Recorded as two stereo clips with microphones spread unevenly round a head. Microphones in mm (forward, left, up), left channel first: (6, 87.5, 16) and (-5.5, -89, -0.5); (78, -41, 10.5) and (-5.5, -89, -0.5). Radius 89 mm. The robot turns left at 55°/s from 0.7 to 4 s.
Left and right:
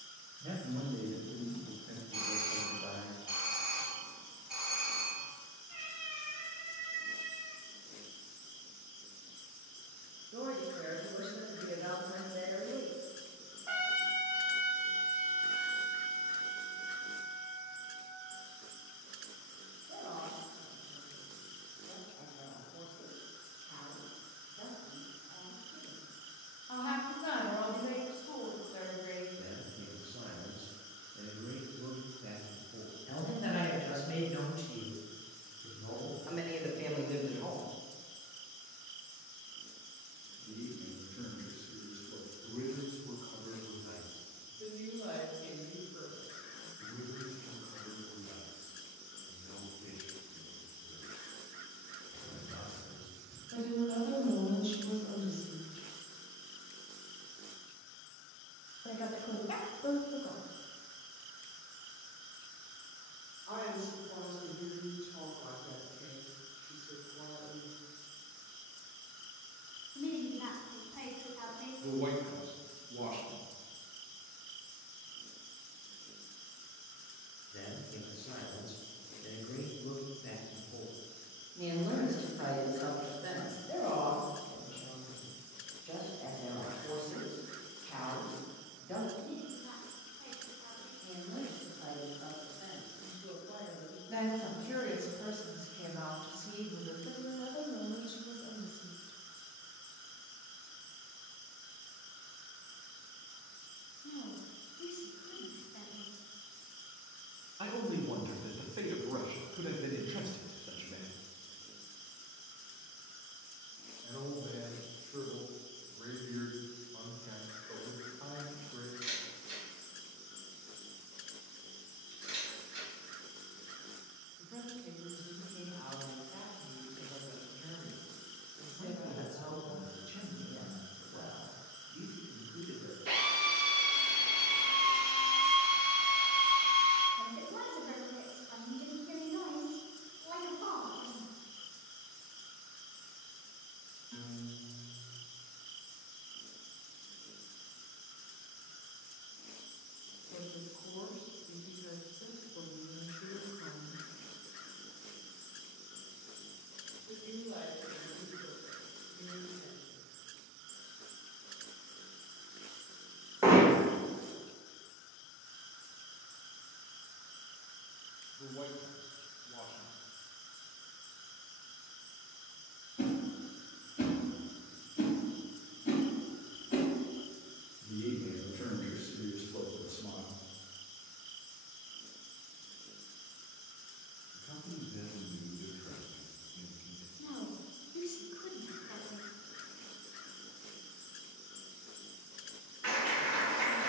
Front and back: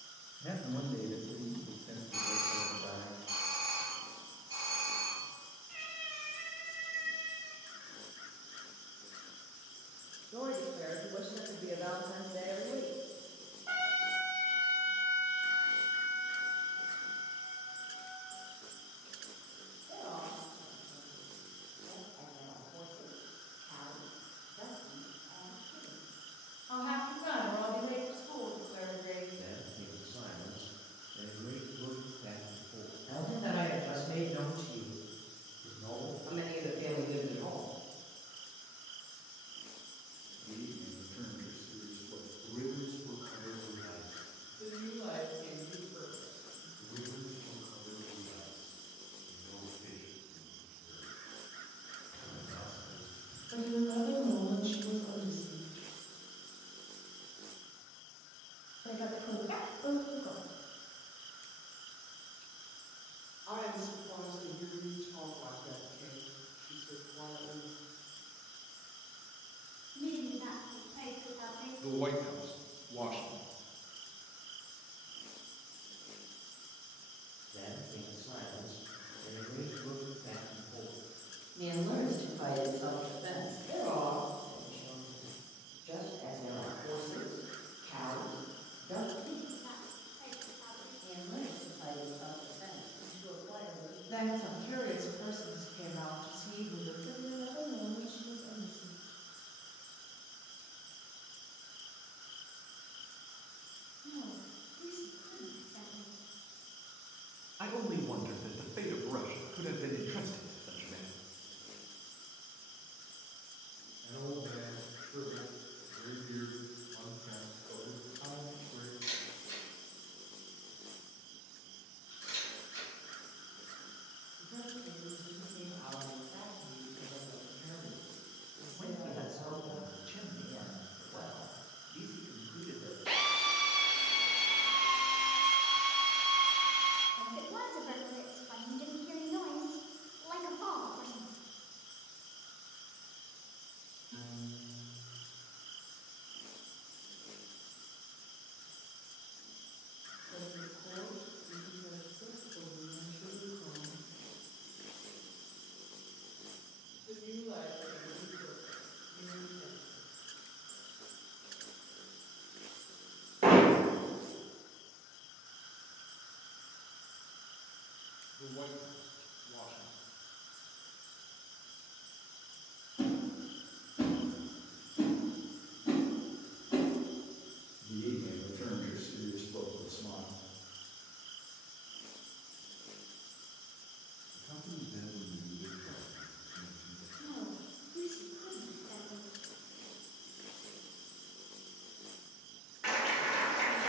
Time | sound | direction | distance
0.4 | a man speaking | 35° right | 0.6 m
2.1 | a doorbell | 70° right | 1.1 m
5.7 | a cat meowing | 55° right | 0.9 m
10.3 | a woman speaking | 80° right | 0.5 m
13.7 | a trumpet | 155° right | 0.6 m
19.9 | a woman speaking | 75° right | 2.0 m
26.7 | a woman speaking | 25° left | 0.7 m
29.4 | a man speaking | 125° right | 0.5 m
33.1 | a man speaking | 60° left | 0.9 m
36.3 | a man speaking | 175° right | 0.7 m
40.4 | a man speaking | 95° right | 0.8 m
42.4 | a man speaking | 65° right | 1.9 m
44.5 | a woman speaking | 60° right | 1.3 m
46.8 | a man speaking | 30° right | 1.9 m
52.1 | an explosion | 45° right | 0.9 m
53.5 | a woman speaking | 40° right | 2.0 m
58.9 | a woman speaking | 25° left | 0.6 m
63.5 | a woman speaking | 70° right | 1.5 m
70.0 | a woman speaking | 175° right | 1.0 m
71.8 | a man speaking | 70° right | 0.7 m
77.5 | a man speaking | 90° left | 0.6 m
81.5 | a woman speaking | 155° right | 0.9 m
83.7 | a woman speaking | 170° left | 0.9 m
89.2 | a woman speaking | 30° right | 1.0 m
91.0 | a woman speaking | 50° right | 1.8 m
94.1 | a woman speaking | 25° right | 1.1 m
97.0 | a woman speaking | 155° left | 0.5 m
104.0 | a woman speaking | 40° left | 0.6 m
107.6 | a man speaking | 125° right | 0.5 m
114.0 | a man speaking | 160° right | 0.8 m
119.0 | a camera shutter | 30° right | 1.9 m
124.4 | a woman speaking | 170° right | 0.8 m
128.8 | a man speaking | 65° right | 1.0 m
133.1 | a drill | 65° right | 1.0 m
137.2 | a woman speaking | 60° right | 0.9 m
144.1 | a guitar | 165° right | 1.3 m
150.3 | a woman speaking | 95° left | 0.6 m
156.9 | a woman speaking | 50° right | 1.6 m
163.4 | hammering | 170° right | 0.7 m
168.4 | a man speaking | 15° left | 0.6 m
173.0 | a whoosh | 65° left | 0.7 m
177.8 | a man speaking | 15° left | 0.8 m
184.3 | a man speaking | 135° left | 0.6 m
187.2 | a woman speaking | 85° left | 0.5 m
192.8 | a clap | 65° right | 1.9 m